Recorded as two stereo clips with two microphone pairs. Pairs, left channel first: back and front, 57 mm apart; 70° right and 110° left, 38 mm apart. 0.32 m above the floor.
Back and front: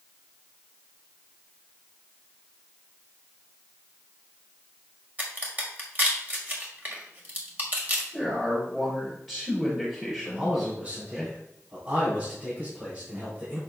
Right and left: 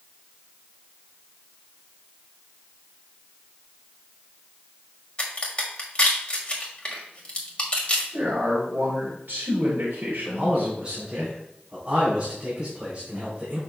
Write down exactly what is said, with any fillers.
There are one or two indications. Oliver was sent in, while I was to take his place and help the Imp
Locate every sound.
5.2 s a crack: 25° right, 1.7 m
8.1 s a man speaking: 80° left, 4 m
10.2 s a man speaking: 55° left, 2.5 m